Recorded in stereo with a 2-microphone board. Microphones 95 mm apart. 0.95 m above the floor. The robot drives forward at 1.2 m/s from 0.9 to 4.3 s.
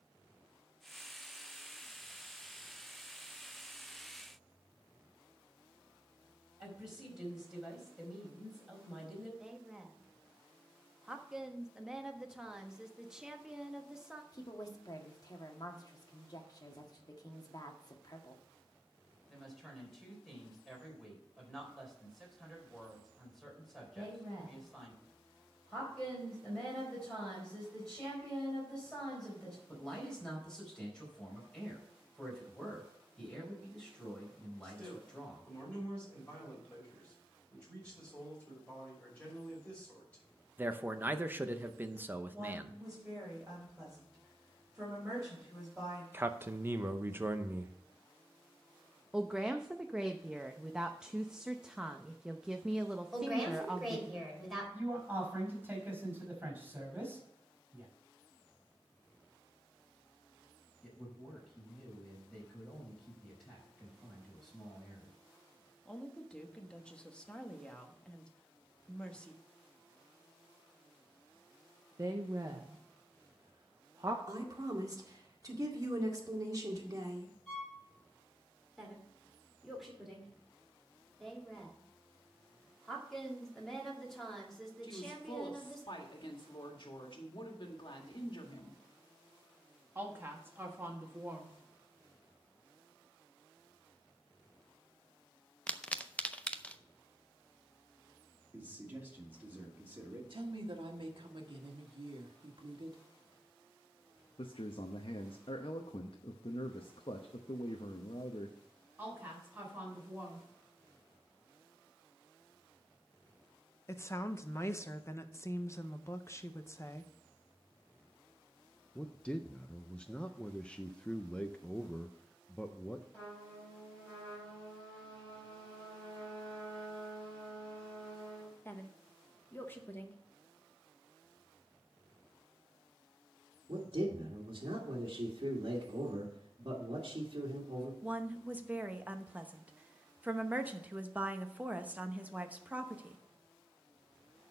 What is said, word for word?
I've received in this device the means of my delivery. Hopkins, the man of the times, is the champion of the sun. People whispered with terror monstrous conjectures as to the king's baths of purple. They must turn in two themes every week of not less than six hundred words on certain subjects to be assigned. Hopkins, the man of the times, is the champion of the signs of the... But light is not the substantial form of air, for if it were, the air would be destroyed when light Still, is withdrawn. The more numerous and violent pleasures, which reach the soul through the body, are generally of this sort. Therefore, neither should it have been so with One man. One was very unpleasant. From a merchant who was buying... Captain Nemo rejoined me. Old Graham for the graybeard, without tooths or tongue. If you'll give me a little Old finger, Graham for I'll the graybeard, give... without... You are offering to take us into the French service? Yeah. It would work, he knew, if they could only keep the attack confined to a small area. Only the Duke and Duchess of Snarleyow and Mercy. They read. Hawk, I promised to give you an explanation today. Seven. Yorkshire pudding. They read. Hopkins, the man of the times, is the she champion was full of the fight against Lord George and would have been glad to injure him. All cats are fond of war. His suggestions deserve consideration. Tell me that I may come again in a year, he pleaded. Blisters on the hands are eloquent of the nervous clutch of the wavering rider. All cats are fond of war. It sounds nicer than it seems in the book, she would say. What did matter was not whether she threw Lake over, but what... Seven. Yorkshire pudding. What did matter was not whether she threw Lake over, but what she threw him over. One was very unpleasant, from a merchant who was buying a forest on his wife's property.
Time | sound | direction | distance
6.6 | a woman speaking | 5° right (ahead or behind) | 4 m
9.4 | a woman speaking | 5° right (ahead or behind) | 1.1 m
14.3 | a woman speaking | 40° left (ahead or behind) | 1.5 m
19.3 | a woman speaking | centre (ahead or behind) | 4 m
23.9 | a woman speaking | 10° left (ahead or behind) | 4 m
29.7 | a man speaking | 5° left (ahead or behind) | 4 m
34.6 | a man speaking | 15° left (ahead or behind) | 5.5 m
40.6 | a man speaking | 20° right (ahead or behind) | 0.7 m
42.3 | a woman speaking | 5° right (ahead or behind) | 4 m
46.1 | a man speaking | 25° right (ahead or behind) | 0.7 m
49.1 | a woman speaking | 5° right (ahead or behind) | 0.6 m
53.1 | a woman speaking | 5° right (ahead or behind) | 4 m
54.7 | a man speaking | 20° right (ahead or behind) | 4.5 m
60.8 | a man speaking | centre (ahead or behind) | 5.5 m
65.8 | a woman speaking | 10° left (ahead or behind) | 1.2 m
72.0 | a woman speaking | 35° right (ahead or behind) | 0.8 m
74.3 | a woman speaking | 40° right (ahead or behind) | 1.9 m
77.5 | a violin | centre (ahead or behind) | 5.5 m
78.8 | a woman speaking | 5° right (ahead or behind) | 2.5 m
81.2 | a woman speaking | 5° left (ahead or behind) | 2.5 m
84.8 | a woman speaking | 55° left (ahead or behind) | 1.9 m
90.0 | a woman speaking | 25° right (ahead or behind) | 1.9 m
95.7 | a pop | 15° left (ahead or behind) | 0.6 m
98.5 | a man speaking | 20° right (ahead or behind) | 2.5 m
100.3 | a woman speaking | 65° right (ahead or behind) | 1.7 m
104.4 | a man speaking | 65° left (ahead or behind) | 0.8 m
109.0 | a woman speaking | 20° right (ahead or behind) | 4.5 m
113.9 | a woman speaking | 30° left (ahead or behind) | 0.7 m
119.0 | a man speaking | 10° left (ahead or behind) | 0.5 m
123.1 | a trumpet | 10° left (ahead or behind) | 4 m
128.7 | a woman speaking | 20° left (ahead or behind) | 1.1 m
133.7 | a man speaking | 60° right (ahead or behind) | 1.9 m
138.0 | a woman speaking | 15° right (ahead or behind) | 0.9 m